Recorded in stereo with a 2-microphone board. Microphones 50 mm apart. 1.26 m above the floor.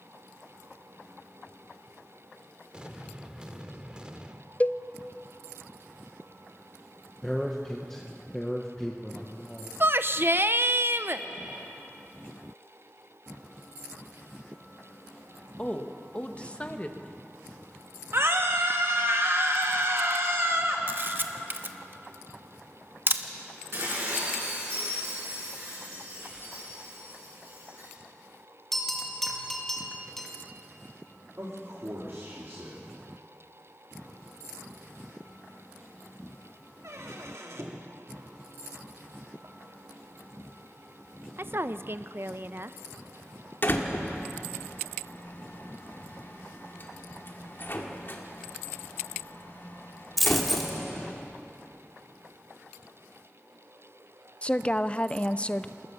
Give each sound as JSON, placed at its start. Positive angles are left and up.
{"t": 2.7, "sound": "an explosion", "side_deg": -20, "distance_m": 0.9}
{"t": 4.6, "sound": "a cowbell", "side_deg": 30, "distance_m": 0.5}
{"t": 7.2, "sound": "a man speaking", "side_deg": 5, "distance_m": 1.3}
{"t": 9.8, "sound": "a shout", "side_deg": -45, "distance_m": 0.8}
{"t": 15.6, "sound": "a woman speaking", "side_deg": 25, "distance_m": 1.2}
{"t": 18.1, "sound": "a scream", "side_deg": -55, "distance_m": 2.5}
{"t": 20.9, "sound": "a camera shutter", "side_deg": -45, "distance_m": 0.9}
{"t": 23.7, "sound": "dishes clattering", "side_deg": -55, "distance_m": 9.0}
{"t": 28.7, "sound": "a bell", "side_deg": 5, "distance_m": 2.0}
{"t": 31.4, "sound": "a man speaking", "side_deg": -55, "distance_m": 3.0}
{"t": 36.8, "sound": "a squeak", "side_deg": -75, "distance_m": 2.0}
{"t": 41.4, "sound": "a woman speaking", "side_deg": -50, "distance_m": 0.6}
{"t": 43.6, "sound": "a door slam", "side_deg": 45, "distance_m": 1.8}
{"t": 50.2, "sound": "a dropped coin", "side_deg": 0, "distance_m": 2.5}
{"t": 54.4, "sound": "a woman speaking", "side_deg": 25, "distance_m": 0.6}